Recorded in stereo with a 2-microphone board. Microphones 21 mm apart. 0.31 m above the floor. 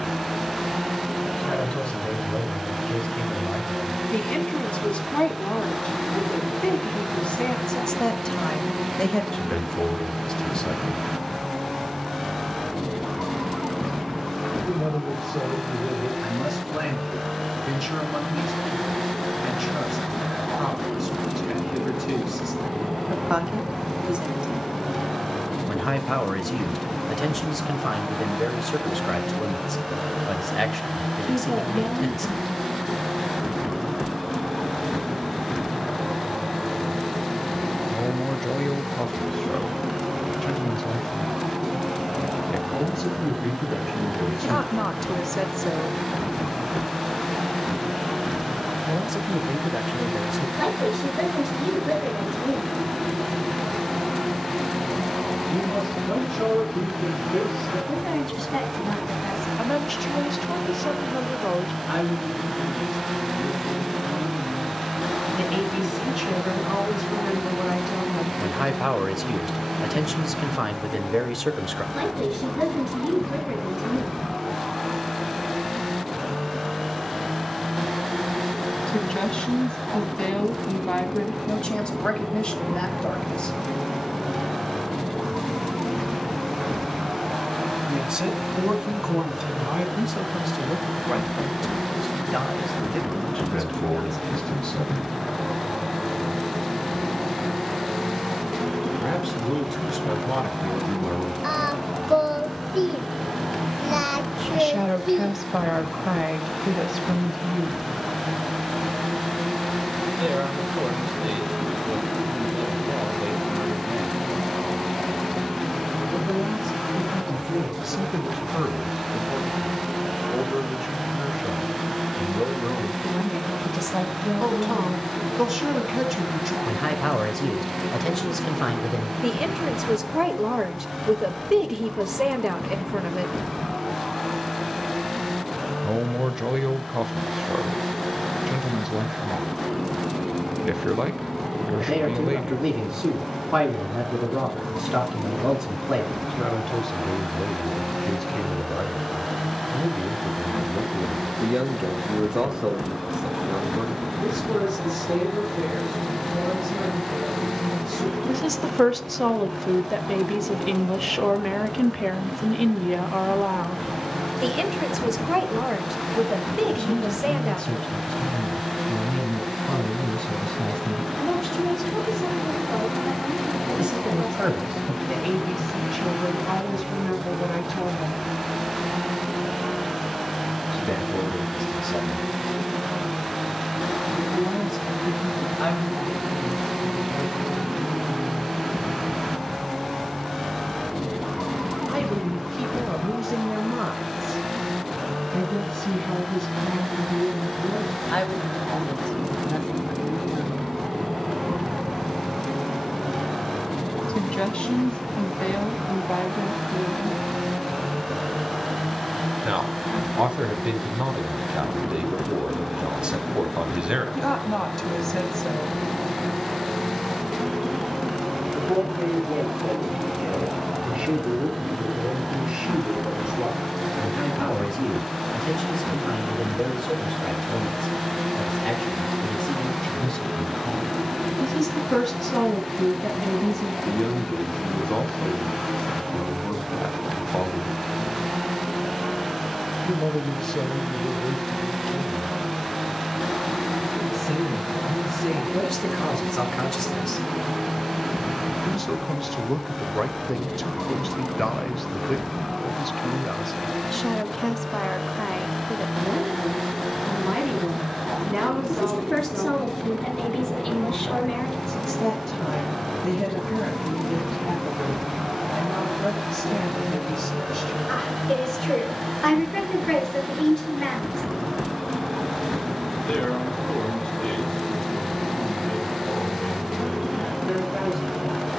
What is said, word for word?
The entrance was quite large, and they think he was Santa. Since that time, they have been forwarding this to the cycle. Your mother would say, I must blank you. Venture among these people, and trust that providence which had hitherto sustained. The pocket was empty. When high power is used, attention is confined within very circumscribed limits, but its action is exceedingly intense. No more jolly old costume show. Gentlemen's life. A cold simple reproduction of he ought not to have said so. Once a few reproduction of those who likely she doesn't speak better than me. You must punch our feet in face. We're very respected, aren't we, Professor? I managed to raise twenty-seven hundred dollars. I would be convinced. The A B C children always remember what I tell them. When high power is used, attention is confined within very circumscribed. Likely she'd listen to you quicker than to me. Suggestions of veiled and vibrant. No chance of recognition in that darkness. We have set forth from Cornton. High whoso comes to look with bright light too closely dies. The victim to bed forward piston seven. Perhaps a little too spasmodically, I drew my rope. Apple seed. The shadow cast by our crag hid us from view. There on the floor in the stage, which was prudent as a wall, lay the murdered man. Of the last unhappy day, the second was Purvis, the porcupine, holder of the chief hair shop, and well known. I wonder if he disliked Will. Oh, Tom, they'll surely catch you for trying. When high power is used, attention is confined within. The entrance was quite large, with a big heap of sand out in front of it. No more jolly old coffins, Charlotte. Gentleman's life remains. And if you're like, there should be a lady. After leaving Sewell, Philo met with a robber and stopped him in a lonesome place. It's not until some days later that the case came to the riding crest. Only the incident of local interest. The young guilty was also in the possession of Berkeley. This was the state of affairs when Florence Nightingale became super. This is the first solid food that babies of English or American parents in India are allowed. The entrance was quite large, with a big heap of sand out. Search for Mister Hammer, and I made note of Carly Room Service last meeting. I managed to raise twenty-seven hundred dollars on my own account. The second was Purvis. The A B C children always remember what I tell them. Keypad forwarding piston seven. If the landscape repeated, I would be convinced he was likely to be. I believe people are losing their minds. I don't see how his kind can be any good. I was the dependent, with nothing but me and money. Suggestions of veiled and vibrant feeling. Now, Arthur had been to Nottingham Town the day before Little John set forth on his errand. He ought not to have said so. The Broadway of light followed him there, and showed the workmen with an empty she-wolf on his lap. When high power is used, attention is confined within very circumscribed limits, but its action is exceeding gentle and calm. This is the first solid food that babies of. The young guilty was also in the procession on horseback and followed the tail. Your mother would say you were wasting your time. Insane, Tom, insane. What is the cause of self-consciousness? Whoso comes to look at the bright thing too closely dies, the victim of his curiosity. The shadow cast by our crag hid it. One oak, a mighty one, now resolved. This is the first solid food that babies of English or American. Since that time, they had apparently lived happily, and not a breath of scandal had besmirched you. Ah, it is true. I regret the grace of the ancient manners. There on the floor in the stage, which was prudent as a wall, lay the murdered man. There are thousands of them.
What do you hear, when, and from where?
1.3 s a man speaking: 60° left (ahead or behind), 2.5 m
4.1 s a woman speaking: 65° left (ahead or behind), 2 m
7.7 s a woman speaking: 35° left (ahead or behind), 1.1 m
9.3 s a man speaking: 35° left (ahead or behind), 1.2 m
14.6 s a man speaking: 5° right (ahead or behind), 6 m
16.2 s a man speaking: 15° right (ahead or behind), 3.5 m
23.1 s a woman speaking: 50° right (ahead or behind), 1.4 m
25.7 s a man speaking: 15° left (ahead or behind), 1.4 m
31.3 s a woman speaking: 10° left (ahead or behind), 8 m
37.9 s a man speaking: 15° left (ahead or behind), 1.1 m
42.7 s a man speaking: 10° left (ahead or behind), 6 m
44.4 s a woman speaking: 20° left (ahead or behind), 0.9 m
48.9 s a man speaking: 20° right (ahead or behind), 1.2 m
50.6 s a woman speaking: 15° right (ahead or behind), 6 m
55.5 s a man speaking: 15° left (ahead or behind), 4 m
57.9 s a woman speaking: 10° left (ahead or behind), 2.5 m
59.6 s a woman speaking: 10° left (ahead or behind), 1.0 m
61.9 s a woman speaking: 5° right (ahead or behind), 3.5 m
65.4 s a woman speaking: 20° right (ahead or behind), 4.5 m
68.4 s a man speaking: 15° right (ahead or behind), 1.0 m
71.9 s a woman speaking: 20° right (ahead or behind), 6 m
78.9 s a woman speaking: 40° left (ahead or behind), 2.5 m
81.5 s a woman speaking: 50° left (ahead or behind), 2 m
87.9 s a man speaking: 35° right (ahead or behind), 2.5 m
90.0 s a man speaking: 5° right (ahead or behind), 1.6 m
93.3 s a man speaking: 20° left (ahead or behind), 2.5 m
99.0 s a man speaking: 5° right (ahead or behind), 4 m
101.4 s singing: 5° right (ahead or behind), 0.9 m
104.5 s a woman speaking: 10° right (ahead or behind), 1.3 m
110.2 s a man speaking: 30° right (ahead or behind), 1.1 m
116.0 s a man speaking: 5° right (ahead or behind), 5 m
117.8 s a man speaking: 20° right (ahead or behind), 1.6 m
123.0 s a woman speaking: 5° left (ahead or behind), 2.0 m
124.4 s a man speaking: 5° right (ahead or behind), 1.9 m
126.7 s a man speaking: 15° left (ahead or behind), 1.1 m
129.2 s a woman speaking: 15° right (ahead or behind), 0.8 m
135.8 s a man speaking: 20° right (ahead or behind), 0.9 m
141.8 s a man speaking: 25° right (ahead or behind), 2.5 m
146.2 s a man speaking: 15° left (ahead or behind), 1.3 m
151.4 s a man speaking: 30° right (ahead or behind), 1.3 m
154.2 s a woman speaking: 20° right (ahead or behind), 4 m
158.3 s a woman speaking: centre (ahead or behind), 0.9 m
164.4 s a woman speaking: 15° right (ahead or behind), 1.3 m
166.7 s a man speaking: 40° left (ahead or behind), 3 m
171.2 s a woman speaking: centre (ahead or behind), 7 m
173.8 s a man speaking: 45° right (ahead or behind), 1.8 m
175.1 s a woman speaking: 15° right (ahead or behind), 6 m
180.7 s a man speaking: 5° left (ahead or behind), 5.5 m
184.1 s a man speaking: 15° right (ahead or behind), 7.5 m
185.6 s a woman speaking: 40° left (ahead or behind), 2 m
191.9 s a woman speaking: 15° right (ahead or behind), 1.9 m
195.3 s a woman speaking: 15° left (ahead or behind), 5.5 m
198.1 s a woman speaking: 45° left (ahead or behind), 1.6 m
204.1 s a woman speaking: 55° left (ahead or behind), 2.0 m
209.4 s a man speaking: 45° right (ahead or behind), 1.5 m
214.2 s a woman speaking: 15° left (ahead or behind), 1.6 m
218.6 s a man speaking: 30° right (ahead or behind), 1.8 m
224.0 s a man speaking: centre (ahead or behind), 6 m
229.8 s a man speaking: 35° left (ahead or behind), 2 m
231.4 s a woman speaking: 5° left (ahead or behind), 4.5 m
233.8 s a man speaking: 50° left (ahead or behind), 1.9 m
239.8 s a man speaking: 25° left (ahead or behind), 1.3 m
244.1 s a man speaking: 5° left (ahead or behind), 4 m
245.5 s a man speaking: 15° left (ahead or behind), 4.5 m
248.7 s a man speaking: 10° left (ahead or behind), 1.0 m
253.9 s a woman speaking: 15° left (ahead or behind), 0.9 m
256.0 s a woman speaking: 20° right (ahead or behind), 3 m
258.7 s a woman speaking: 10° left (ahead or behind), 4.5 m
261.7 s a woman speaking: 5° left (ahead or behind), 5.5 m
267.9 s a woman speaking: 15° left (ahead or behind), 5 m
273.0 s a man speaking: 55° left (ahead or behind), 2 m
277.5 s a man speaking: 5° right (ahead or behind), 6 m